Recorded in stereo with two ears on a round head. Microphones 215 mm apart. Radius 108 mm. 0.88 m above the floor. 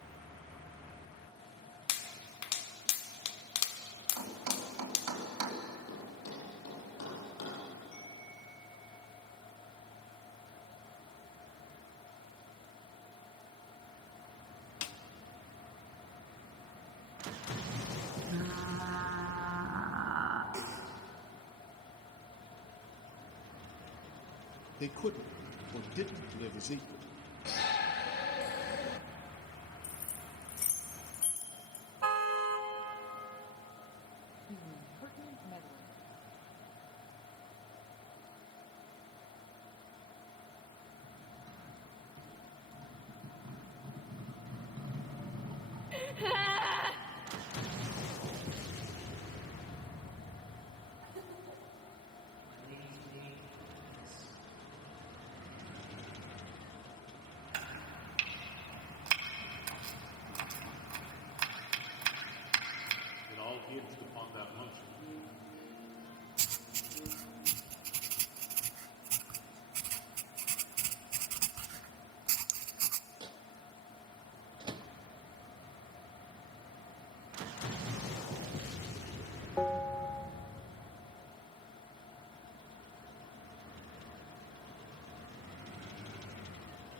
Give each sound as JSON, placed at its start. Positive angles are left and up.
{"t": 1.9, "sound": "a pop", "side_deg": 80, "distance_m": 1.4}
{"t": 4.2, "sound": "a thud", "side_deg": -85, "distance_m": 3.0}
{"t": 5.9, "sound": "a thud", "side_deg": 65, "distance_m": 8.5}
{"t": 7.9, "sound": "a chime", "side_deg": 35, "distance_m": 6.5}
{"t": 14.8, "sound": "a snare drum", "side_deg": 70, "distance_m": 0.7}
{"t": 18.3, "sound": "frying", "side_deg": -65, "distance_m": 1.6}
{"t": 20.5, "sound": "a snare drum", "side_deg": -10, "distance_m": 2.5}
{"t": 24.8, "sound": "a man speaking", "side_deg": 30, "distance_m": 0.9}
{"t": 27.4, "sound": "a shout", "side_deg": 40, "distance_m": 0.9}
{"t": 29.8, "sound": "keys jangling", "side_deg": 35, "distance_m": 3.0}
{"t": 32.0, "sound": "a car horn", "side_deg": -65, "distance_m": 2.5}
{"t": 34.5, "sound": "a woman speaking", "side_deg": 20, "distance_m": 1.0}
{"t": 41.0, "sound": "cutlery clinking", "side_deg": -15, "distance_m": 4.0}
{"t": 45.9, "sound": "a gasp", "side_deg": -5, "distance_m": 0.7}
{"t": 51.0, "sound": "laughter", "side_deg": -65, "distance_m": 2.5}
{"t": 52.5, "sound": "a man speaking", "side_deg": -35, "distance_m": 9.0}
{"t": 57.5, "sound": "chopping", "side_deg": -75, "distance_m": 1.9}
{"t": 63.3, "sound": "a man speaking", "side_deg": 20, "distance_m": 2.5}
{"t": 65.0, "sound": "a violin", "side_deg": 35, "distance_m": 7.0}
{"t": 66.4, "sound": "writing", "side_deg": -80, "distance_m": 0.5}
{"t": 73.2, "sound": "a microwave", "side_deg": -15, "distance_m": 0.5}
{"t": 79.6, "sound": "a bell", "side_deg": 0, "distance_m": 1.6}